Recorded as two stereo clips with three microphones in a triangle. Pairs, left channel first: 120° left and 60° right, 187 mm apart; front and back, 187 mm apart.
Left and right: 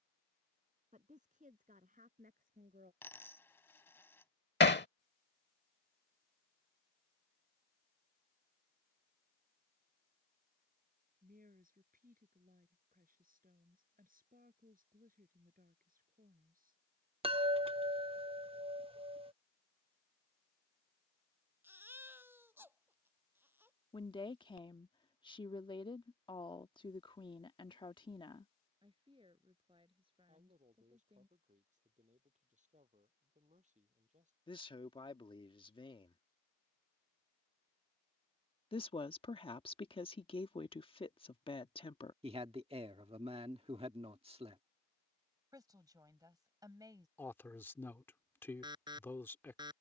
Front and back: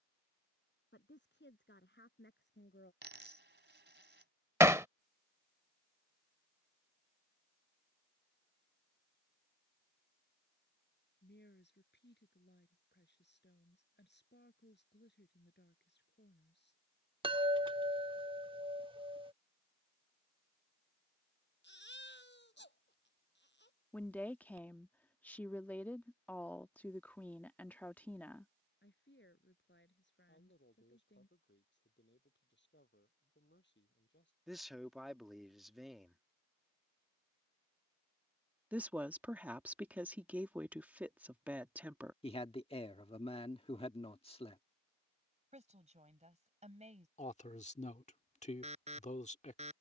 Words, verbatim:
But this kid's got a half Mexican girl. Mirrors repeated the light of precious stones, and sparkles glittered in the darkest corners. When day came, she related all to the queen and Troutina. "I fear," replied his friend, "how little those clever Greeks have been able to discover of the mercy and justice." This hope, I believe, is vain. This was perhaps because he gave way to fits of bad temper. He had the air of a man who had not slept. Crystal joined us, amazed. Author's note to those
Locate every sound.
0.9 s a woman speaking: 10° right; by 2.9 s 20° right
3.0 s a dropped coin: 160° right
4.6 s hammering: 105° left
11.2 s a woman speaking: 20° right
17.2 s a chime: 120° right
21.6 s a baby crying: 20° left
23.9 s a woman speaking: 75° left
28.8 s a woman speaking: straight ahead
30.3 s a man speaking: 10° right
34.5 s a man speaking: 90° left
38.7 s a woman speaking: 105° left
42.2 s a man speaking: 30° right
45.5 s a woman speaking: 130° right
47.2 s a man speaking: 45° left
48.6 s an alarm: 125° right